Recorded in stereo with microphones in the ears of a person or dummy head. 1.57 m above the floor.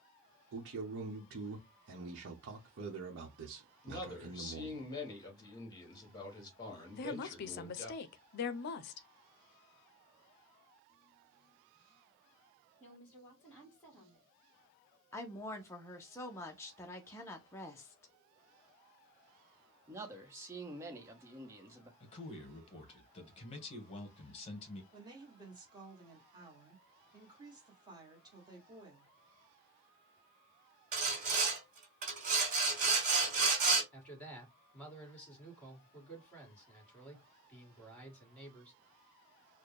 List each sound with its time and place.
0.5 s a man speaking: 65° right (ahead or behind), 0.9 m
3.8 s a man speaking: 20° left (ahead or behind), 1.8 m
6.9 s a woman speaking: 50° left (ahead or behind), 0.5 m
12.8 s a woman speaking: 10° left (ahead or behind), 1.6 m
15.1 s a woman speaking: 15° left (ahead or behind), 0.6 m
19.9 s a man speaking: 15° right (ahead or behind), 1.0 m
22.0 s a man speaking: 30° left (ahead or behind), 1.4 m
24.9 s a woman speaking: 25° right (ahead or behind), 1.3 m
30.9 s sawing: 45° right (ahead or behind), 2 m
33.9 s a man speaking: 10° left (ahead or behind), 1.9 m